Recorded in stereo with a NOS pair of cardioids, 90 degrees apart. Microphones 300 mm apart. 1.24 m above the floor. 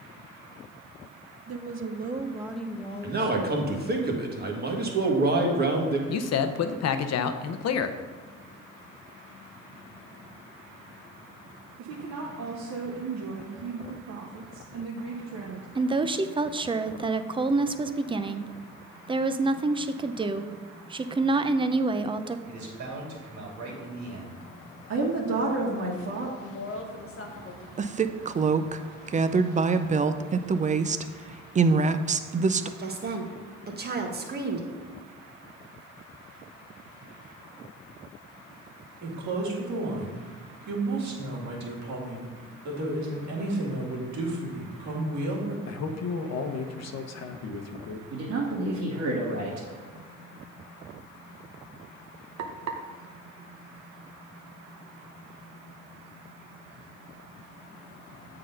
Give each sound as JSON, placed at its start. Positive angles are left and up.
{"t": 1.5, "sound": "a woman speaking", "azimuth_deg": -55, "distance_m": 0.9}
{"t": 3.0, "sound": "a man speaking", "azimuth_deg": -35, "distance_m": 1.6}
{"t": 6.1, "sound": "a man speaking", "azimuth_deg": 60, "distance_m": 0.7}
{"t": 11.8, "sound": "a woman speaking", "azimuth_deg": -65, "distance_m": 1.0}
{"t": 15.8, "sound": "a woman speaking", "azimuth_deg": -15, "distance_m": 0.5}
{"t": 22.5, "sound": "a man speaking", "azimuth_deg": -65, "distance_m": 2.5}
{"t": 24.9, "sound": "a woman speaking", "azimuth_deg": -55, "distance_m": 2.0}
{"t": 26.4, "sound": "a woman speaking", "azimuth_deg": 50, "distance_m": 1.5}
{"t": 27.8, "sound": "a woman speaking", "azimuth_deg": -25, "distance_m": 0.5}
{"t": 32.8, "sound": "a woman speaking", "azimuth_deg": -35, "distance_m": 1.3}
{"t": 39.0, "sound": "a woman speaking", "azimuth_deg": -70, "distance_m": 2.5}
{"t": 45.7, "sound": "a man speaking", "azimuth_deg": 60, "distance_m": 0.9}
{"t": 48.1, "sound": "a man speaking", "azimuth_deg": -60, "distance_m": 1.9}
{"t": 52.4, "sound": "frying", "azimuth_deg": -65, "distance_m": 0.9}